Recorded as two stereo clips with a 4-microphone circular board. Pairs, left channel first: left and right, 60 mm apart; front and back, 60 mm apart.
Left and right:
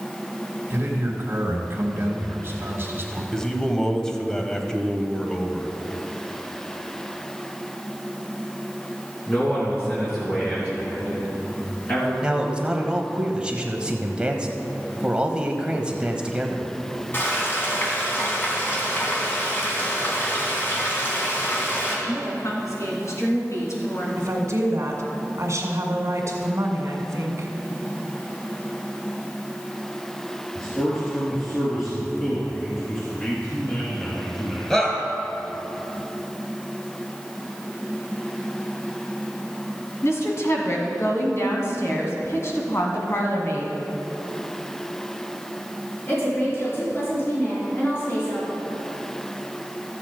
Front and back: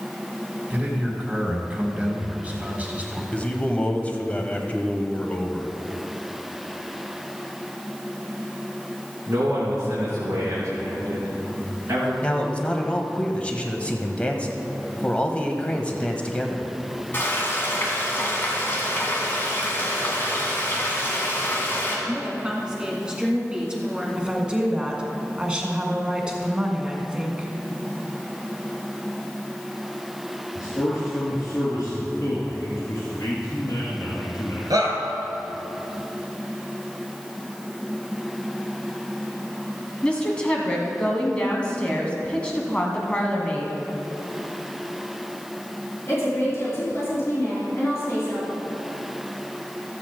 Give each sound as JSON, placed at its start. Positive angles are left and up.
{"t": 0.7, "sound": "a man speaking", "azimuth_deg": -125, "distance_m": 1.9}
{"t": 3.3, "sound": "a man speaking", "azimuth_deg": 25, "distance_m": 1.0}
{"t": 9.3, "sound": "a man speaking", "azimuth_deg": 145, "distance_m": 3.0}
{"t": 12.2, "sound": "a man speaking", "azimuth_deg": -40, "distance_m": 1.1}
{"t": 17.1, "sound": "frying", "azimuth_deg": 50, "distance_m": 2.5}
{"t": 22.1, "sound": "a woman speaking", "azimuth_deg": 105, "distance_m": 2.5}
{"t": 24.2, "sound": "a woman speaking", "azimuth_deg": -110, "distance_m": 1.9}
{"t": 30.6, "sound": "a man speaking", "azimuth_deg": 40, "distance_m": 3.0}
{"t": 34.7, "sound": "a shout", "azimuth_deg": 170, "distance_m": 3.0}
{"t": 40.0, "sound": "a woman speaking", "azimuth_deg": 70, "distance_m": 1.8}
{"t": 46.1, "sound": "a woman speaking", "azimuth_deg": 45, "distance_m": 4.0}